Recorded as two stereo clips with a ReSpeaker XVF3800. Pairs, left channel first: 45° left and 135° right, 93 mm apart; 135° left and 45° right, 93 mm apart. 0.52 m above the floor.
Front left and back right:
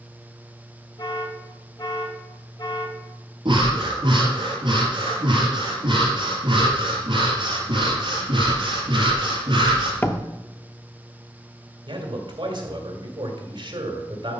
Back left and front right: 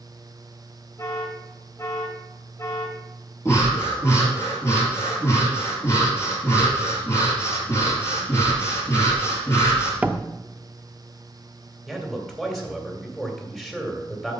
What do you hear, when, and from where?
1.0 s an alarm: 75° left, 3 m
3.5 s breathing: 165° right, 3.5 m
10.0 s a door slam: 10° left, 0.6 m
11.9 s a man speaking: 135° right, 2.5 m